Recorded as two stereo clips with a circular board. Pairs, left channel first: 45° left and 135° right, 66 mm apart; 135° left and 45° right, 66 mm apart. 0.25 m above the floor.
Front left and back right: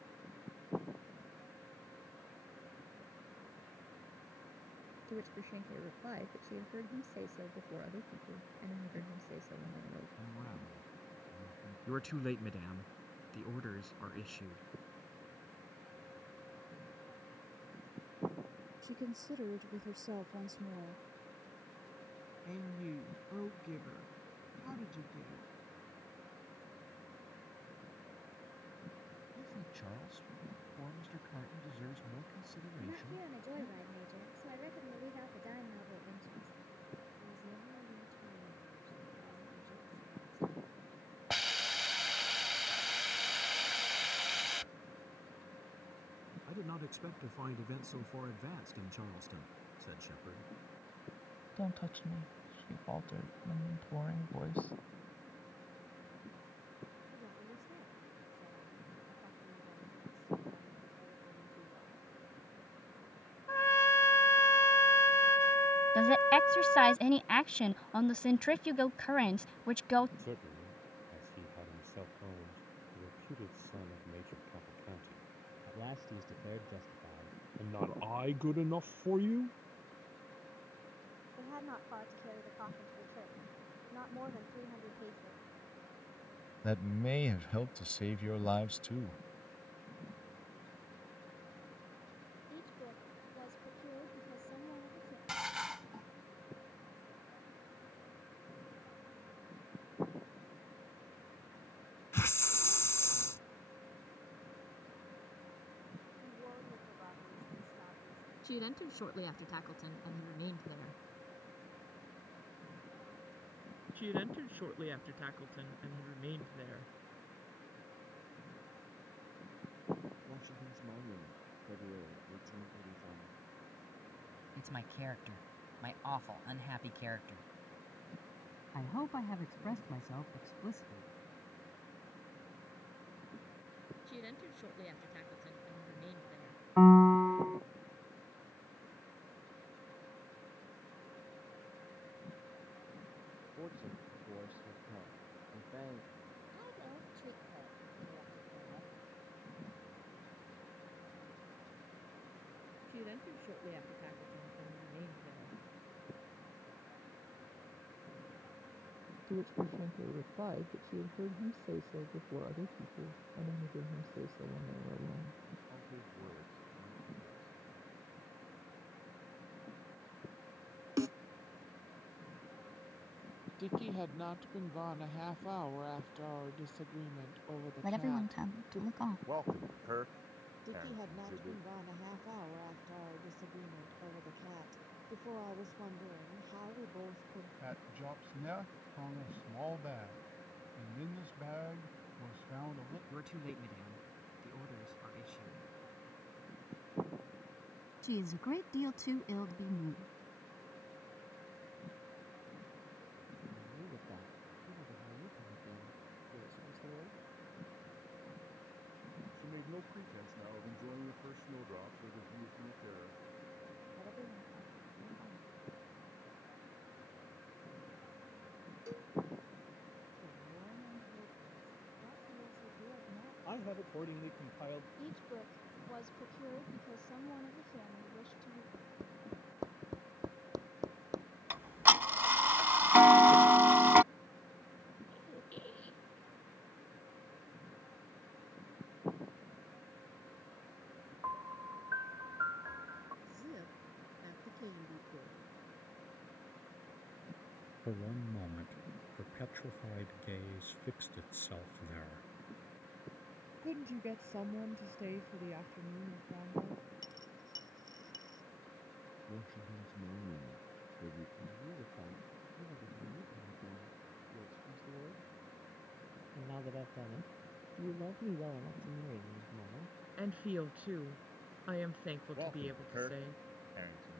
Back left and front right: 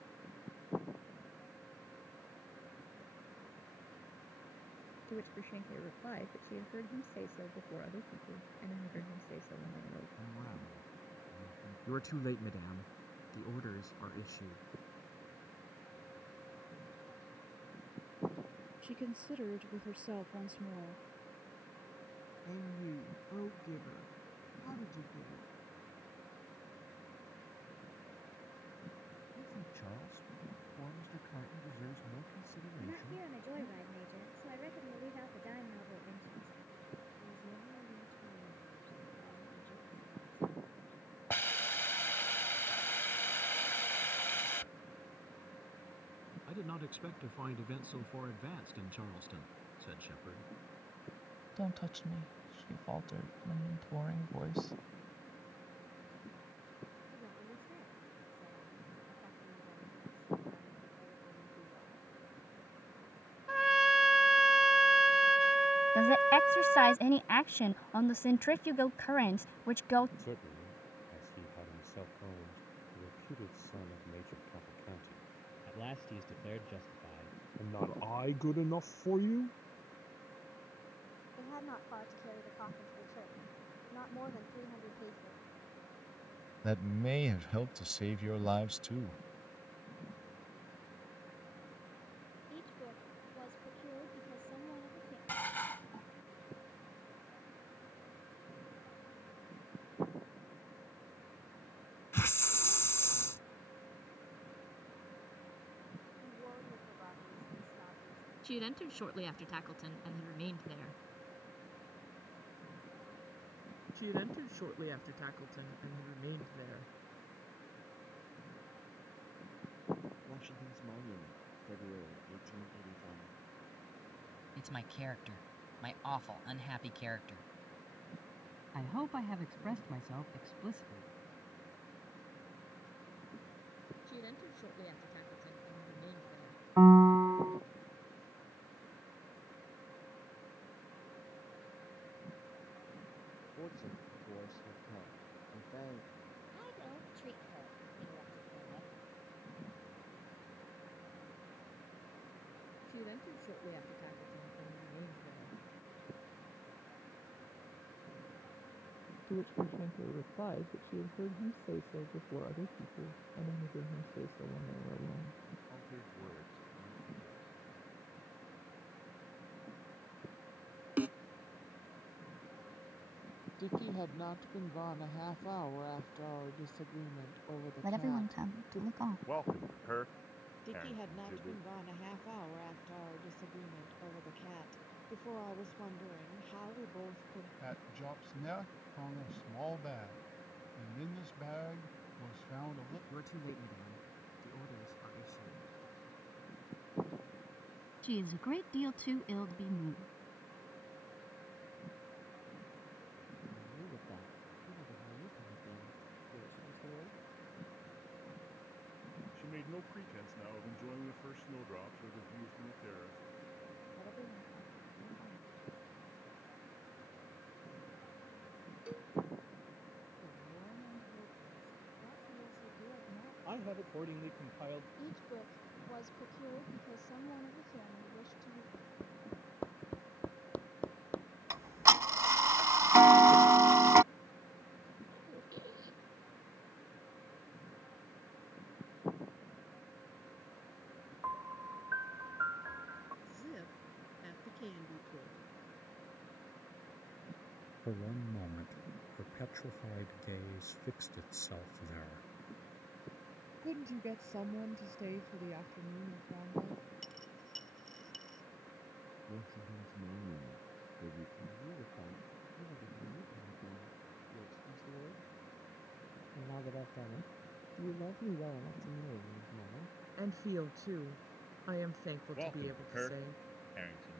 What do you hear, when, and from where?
5.1 s a woman speaking: 170° right
10.2 s a man speaking: 100° left
11.9 s a man speaking: 130° left
18.8 s a woman speaking: 115° right
22.4 s a woman speaking: 145° left
29.4 s a man speaking: 135° left
32.8 s a woman speaking: 100° right
37.2 s a woman speaking: 160° right
41.3 s a hiss: 140° left
46.5 s a man speaking: 105° right
51.6 s a woman speaking: 55° left
57.1 s a woman speaking: 105° right
63.5 s a trumpet: 40° left
66.0 s a woman speaking: 115° left
70.2 s a man speaking: straight behind
75.7 s a man speaking: 145° right
77.6 s a man speaking: 170° left
81.4 s a woman speaking: 175° left
86.6 s a man speaking: 20° left
92.5 s a woman speaking: 65° left
95.3 s dishes clattering: 150° left
102.1 s a hiss: 90° left
106.2 s a woman speaking: 95° right
108.4 s a woman speaking: 50° left
114.0 s a woman speaking: 75° right
120.3 s a man speaking: 125° right
124.6 s a man speaking: 120° right
128.7 s a man speaking: 25° left
134.1 s a woman speaking: 135° left
136.8 s a piano: 65° right
143.6 s a man speaking: 160° left
146.5 s a woman speaking: 125° right
152.9 s a woman speaking: 170° left
159.3 s a woman speaking: 170° right
165.7 s a man speaking: 125° right
171.0 s a snare drum: 105° right
173.6 s a woman speaking: 135° left
177.8 s a woman speaking: 55° right
179.3 s a man speaking: 155° right
180.7 s a woman speaking: 145° right
187.6 s a man speaking: 155° right
193.1 s a man speaking: 150° left
198.0 s a woman speaking: 75° left
203.5 s a man speaking: 170° right
209.3 s a man speaking: 135° right
214.0 s a woman speaking: 165° left
218.9 s a cowbell: 110° right
220.2 s a woman speaking: 175° left
223.4 s a man speaking: straight ahead
225.0 s a woman speaking: 125° left
228.7 s hammering: 155° right
231.5 s ticking: 80° right
235.1 s a squeak: 20° right
241.2 s a piano: 95° right
243.2 s a woman speaking: 135° right
247.8 s a man speaking: 100° left
253.6 s a woman speaking: 85° right
257.0 s a dropped coin: 50° left
259.3 s a man speaking: 35° right
261.4 s a man speaking: 155° left
266.4 s a man speaking: 155° left
270.2 s a woman speaking: 65° right
272.4 s a man speaking: 140° right